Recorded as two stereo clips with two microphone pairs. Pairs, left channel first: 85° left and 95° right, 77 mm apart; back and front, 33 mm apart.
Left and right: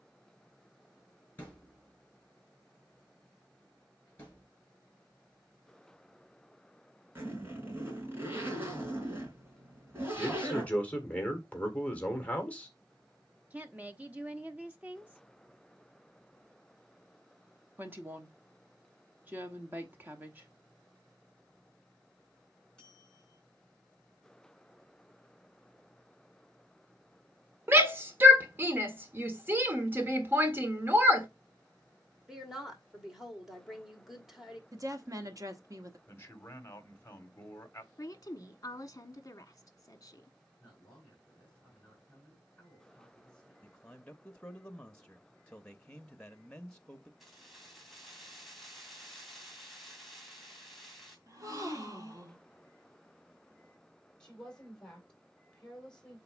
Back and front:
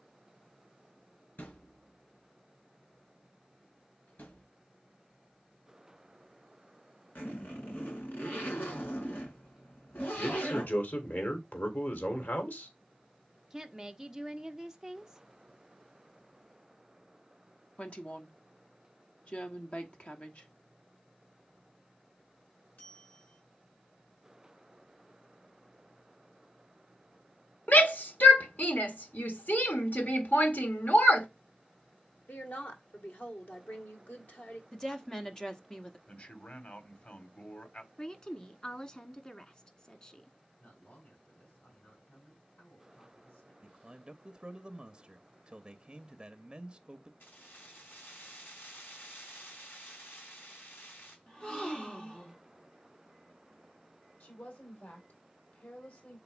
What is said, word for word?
Did Sir Joseph Maynard burgle his own house? Can't Maggie do any of these things? twenty-one. German baked cabbage. Mister Penis, you seem to be pointing north. Fear not, for behold, I bring you good tidings. The deaf man addressed me with a... And she ran out and found Gore at... Bring it to me, I'll attend to the rest, said she. Not long after this, on an upcoming owl caught his... He climbed up the throat of the monster, till they came to that immense open... She was, in fact, carelessly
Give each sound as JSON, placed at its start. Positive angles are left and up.
{"t": 1.4, "sound": "a thud", "azimuth_deg": 155, "distance_m": 5.0}
{"t": 7.2, "sound": "a zipper", "azimuth_deg": -155, "distance_m": 2.5}
{"t": 10.2, "sound": "a man speaking", "azimuth_deg": 155, "distance_m": 1.6}
{"t": 13.5, "sound": "a woman speaking", "azimuth_deg": -50, "distance_m": 0.6}
{"t": 17.8, "sound": "a woman speaking", "azimuth_deg": -145, "distance_m": 1.3}
{"t": 22.8, "sound": "a bell", "azimuth_deg": 165, "distance_m": 3.0}
{"t": 27.7, "sound": "a shout", "azimuth_deg": -155, "distance_m": 1.3}
{"t": 32.3, "sound": "a woman speaking", "azimuth_deg": 180, "distance_m": 2.0}
{"t": 34.7, "sound": "a woman speaking", "azimuth_deg": -110, "distance_m": 1.1}
{"t": 36.1, "sound": "a man speaking", "azimuth_deg": 145, "distance_m": 1.7}
{"t": 38.0, "sound": "a woman speaking", "azimuth_deg": 115, "distance_m": 1.2}
{"t": 40.6, "sound": "a man speaking", "azimuth_deg": 170, "distance_m": 6.0}
{"t": 43.6, "sound": "a man speaking", "azimuth_deg": 20, "distance_m": 0.7}
{"t": 47.2, "sound": "keys jangling", "azimuth_deg": 175, "distance_m": 2.5}
{"t": 51.3, "sound": "a gasp", "azimuth_deg": -120, "distance_m": 1.9}
{"t": 54.2, "sound": "a woman speaking", "azimuth_deg": 165, "distance_m": 3.5}